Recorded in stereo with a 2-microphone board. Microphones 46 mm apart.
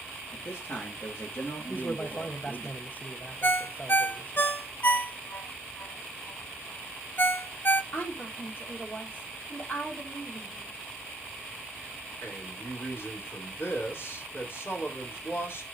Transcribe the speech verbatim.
At this time, there was a general... These were by far the best men in the city of Athens that fell to I brought him to Aeolus, and I believe in him. And you reasoned from this that Sullivan's lost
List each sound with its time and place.
0.3 s a man speaking: 45° left (ahead or behind), 3 m
1.7 s a man speaking: 40° left (ahead or behind), 1.1 m
3.4 s a ringtone: 45° left (ahead or behind), 0.6 m
7.9 s a woman speaking: 45° left (ahead or behind), 3 m
12.2 s a man speaking: 55° left (ahead or behind), 3.5 m